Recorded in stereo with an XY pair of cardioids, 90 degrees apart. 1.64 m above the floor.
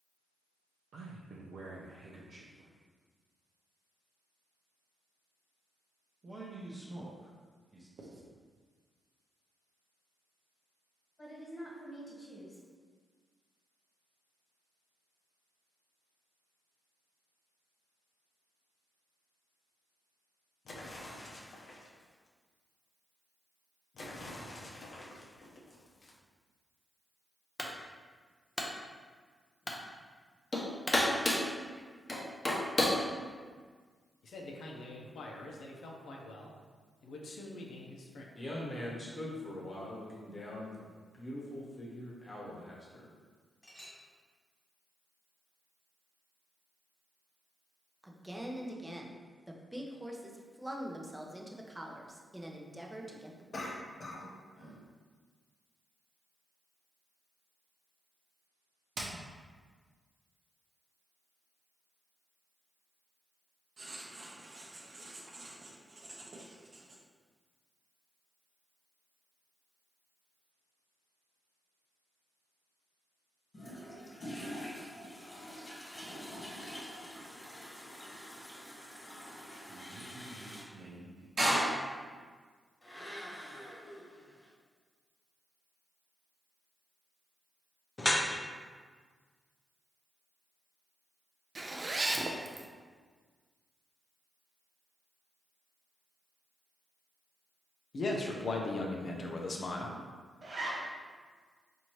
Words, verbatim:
I have been wearing a handkerchief. Why do you smoke? He says. But it is not for me to choose. Said to kindly inquirers that he felt quite well. He would soon regain his strength. The young man stood for a while looking down at the beautiful figure Owlmaster. Again and again, the big horses flung themselves into the collars in an endeavor to get the Yes, replied the young inventor with a smile.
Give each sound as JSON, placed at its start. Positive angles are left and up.
{"t": 0.9, "sound": "a man speaking", "azimuth_deg": -70, "distance_m": 0.6}
{"t": 6.2, "sound": "a man speaking", "azimuth_deg": -30, "distance_m": 0.8}
{"t": 8.0, "sound": "writing", "azimuth_deg": -55, "distance_m": 0.7}
{"t": 11.2, "sound": "a woman speaking", "azimuth_deg": 25, "distance_m": 1.7}
{"t": 20.6, "sound": "an explosion", "azimuth_deg": 55, "distance_m": 0.7}
{"t": 27.6, "sound": "a clunk", "azimuth_deg": 15, "distance_m": 0.6}
{"t": 30.5, "sound": "hammering", "azimuth_deg": 30, "distance_m": 1.0}
{"t": 34.2, "sound": "a man speaking", "azimuth_deg": 65, "distance_m": 0.7}
{"t": 38.4, "sound": "a man speaking", "azimuth_deg": 25, "distance_m": 1.4}
{"t": 43.6, "sound": "a clink", "azimuth_deg": 25, "distance_m": 1.7}
{"t": 48.0, "sound": "a woman speaking", "azimuth_deg": -10, "distance_m": 0.6}
{"t": 53.5, "sound": "a cough", "azimuth_deg": 45, "distance_m": 1.2}
{"t": 59.0, "sound": "hammering", "azimuth_deg": -50, "distance_m": 1.0}
{"t": 63.8, "sound": "writing", "azimuth_deg": -40, "distance_m": 0.8}
{"t": 73.5, "sound": "a toilet flushing", "azimuth_deg": 30, "distance_m": 1.7}
{"t": 79.7, "sound": "a man speaking", "azimuth_deg": -50, "distance_m": 0.9}
{"t": 81.4, "sound": "a door slam", "azimuth_deg": -50, "distance_m": 1.7}
{"t": 82.8, "sound": "a blender", "azimuth_deg": 35, "distance_m": 1.5}
{"t": 88.0, "sound": "dripping", "azimuth_deg": 25, "distance_m": 0.6}
{"t": 91.5, "sound": "a zipper", "azimuth_deg": -30, "distance_m": 0.5}
{"t": 97.9, "sound": "a man speaking", "azimuth_deg": 50, "distance_m": 0.6}
{"t": 100.4, "sound": "a zipper", "azimuth_deg": -45, "distance_m": 1.6}